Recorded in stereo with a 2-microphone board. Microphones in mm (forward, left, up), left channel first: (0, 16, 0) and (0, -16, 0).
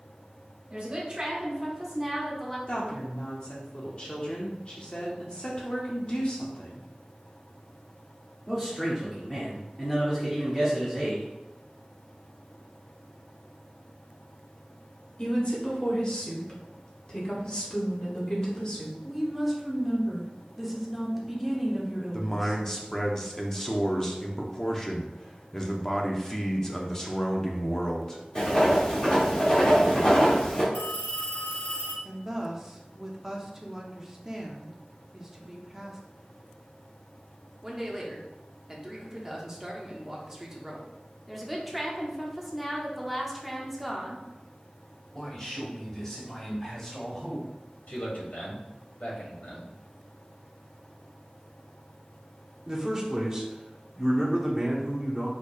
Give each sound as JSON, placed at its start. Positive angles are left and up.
{"t": 0.7, "sound": "a woman speaking", "side_deg": -40, "distance_m": 1.6}
{"t": 2.7, "sound": "a woman speaking", "side_deg": 35, "distance_m": 0.9}
{"t": 8.5, "sound": "a man speaking", "side_deg": 10, "distance_m": 1.4}
{"t": 15.2, "sound": "a woman speaking", "side_deg": 35, "distance_m": 1.6}
{"t": 19.0, "sound": "a woman speaking", "side_deg": 0, "distance_m": 1.1}
{"t": 22.1, "sound": "a man speaking", "side_deg": 20, "distance_m": 0.7}
{"t": 28.4, "sound": "writing", "side_deg": 30, "distance_m": 1.4}
{"t": 30.7, "sound": "a phone ringing", "side_deg": 70, "distance_m": 2.0}
{"t": 32.0, "sound": "a woman speaking", "side_deg": -15, "distance_m": 0.7}
{"t": 37.6, "sound": "a man speaking", "side_deg": -20, "distance_m": 1.0}
{"t": 41.3, "sound": "a woman speaking", "side_deg": 0, "distance_m": 0.9}
{"t": 45.1, "sound": "a man speaking", "side_deg": 20, "distance_m": 2.0}
{"t": 47.9, "sound": "a man speaking", "side_deg": 65, "distance_m": 2.0}
{"t": 52.7, "sound": "a man speaking", "side_deg": -20, "distance_m": 1.1}